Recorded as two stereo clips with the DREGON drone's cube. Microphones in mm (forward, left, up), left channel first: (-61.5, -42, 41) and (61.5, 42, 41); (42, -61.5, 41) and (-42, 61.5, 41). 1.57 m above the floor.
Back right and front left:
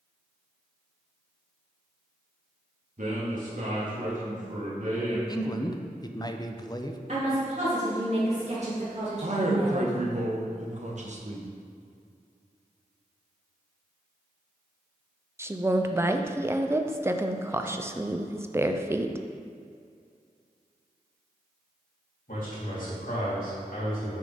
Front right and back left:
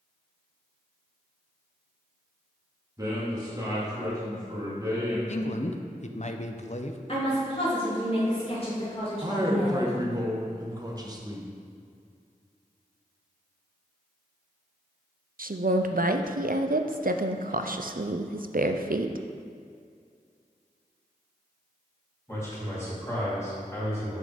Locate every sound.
3.0 s a man speaking: 60° left, 2 m
5.3 s a man speaking: 85° right, 0.6 m
7.1 s a woman speaking: 5° right, 3 m
9.2 s a man speaking: 65° left, 1.1 m
15.4 s a woman speaking: 105° left, 0.5 m
22.3 s a man speaking: 125° right, 3 m